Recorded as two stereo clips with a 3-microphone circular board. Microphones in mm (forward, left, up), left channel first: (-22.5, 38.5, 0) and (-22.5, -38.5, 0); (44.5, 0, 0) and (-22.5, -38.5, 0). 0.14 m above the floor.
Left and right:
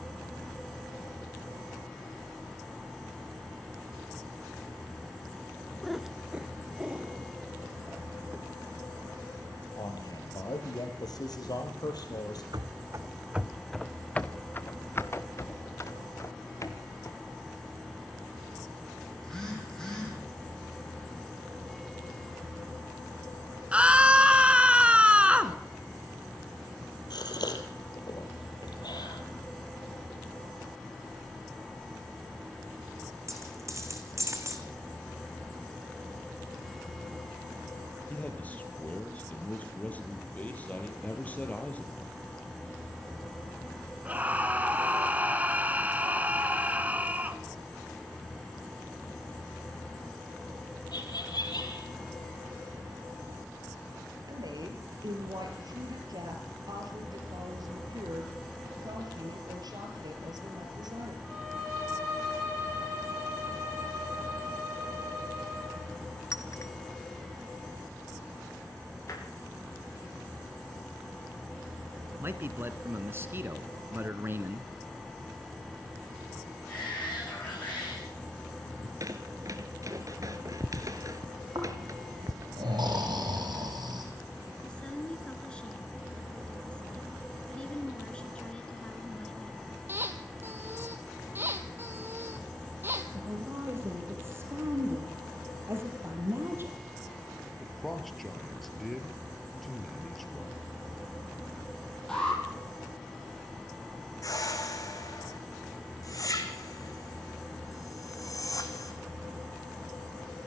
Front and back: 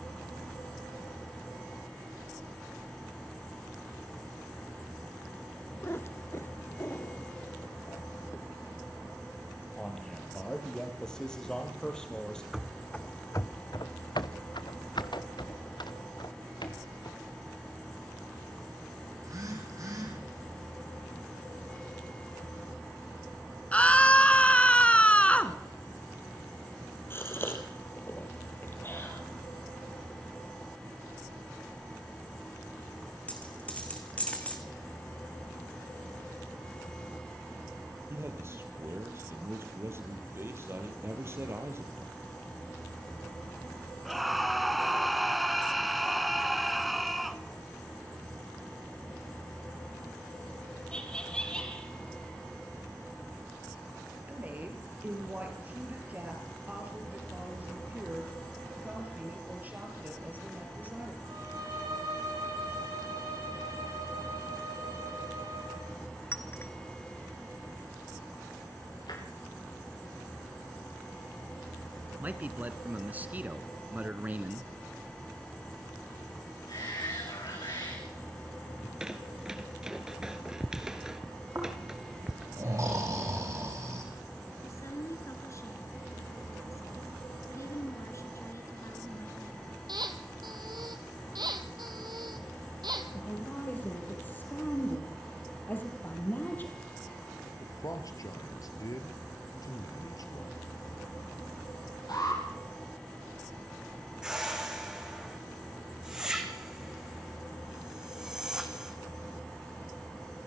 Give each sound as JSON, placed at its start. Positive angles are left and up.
{"t": 5.8, "sound": "a cat meowing", "azimuth_deg": 5, "distance_m": 0.7}
{"t": 9.8, "sound": "a man speaking", "azimuth_deg": 110, "distance_m": 4.0}
{"t": 12.5, "sound": "running footsteps", "azimuth_deg": -65, "distance_m": 0.6}
{"t": 19.1, "sound": "a phone buzzing", "azimuth_deg": 175, "distance_m": 7.0}
{"t": 23.7, "sound": "a scream", "azimuth_deg": -30, "distance_m": 1.2}
{"t": 27.1, "sound": "a gasp", "azimuth_deg": 85, "distance_m": 3.0}
{"t": 33.3, "sound": "a dropped coin", "azimuth_deg": -45, "distance_m": 1.8}
{"t": 38.1, "sound": "a man speaking", "azimuth_deg": 160, "distance_m": 3.0}
{"t": 44.0, "sound": "a scream", "azimuth_deg": -60, "distance_m": 1.3}
{"t": 50.9, "sound": "laughter", "azimuth_deg": 105, "distance_m": 4.0}
{"t": 54.3, "sound": "a woman speaking", "azimuth_deg": -85, "distance_m": 3.5}
{"t": 61.2, "sound": "a violin", "azimuth_deg": -160, "distance_m": 8.0}
{"t": 66.3, "sound": "a clink", "azimuth_deg": 70, "distance_m": 1.2}
{"t": 69.1, "sound": "tapping", "azimuth_deg": 40, "distance_m": 8.0}
{"t": 72.2, "sound": "a man speaking", "azimuth_deg": -105, "distance_m": 1.2}
{"t": 76.7, "sound": "a shout", "azimuth_deg": 20, "distance_m": 10.0}
{"t": 78.8, "sound": "a squeak", "azimuth_deg": -70, "distance_m": 1.2}
{"t": 81.5, "sound": "snoring", "azimuth_deg": -105, "distance_m": 6.5}
{"t": 84.6, "sound": "a woman speaking", "azimuth_deg": 20, "distance_m": 2.0}
{"t": 89.9, "sound": "a squeak", "azimuth_deg": -150, "distance_m": 1.7}
{"t": 93.1, "sound": "a woman speaking", "azimuth_deg": -35, "distance_m": 4.0}
{"t": 97.4, "sound": "a man speaking", "azimuth_deg": 0, "distance_m": 3.0}
{"t": 102.1, "sound": "an alarm", "azimuth_deg": 10, "distance_m": 6.5}
{"t": 104.2, "sound": "a whoosh", "azimuth_deg": 130, "distance_m": 2.5}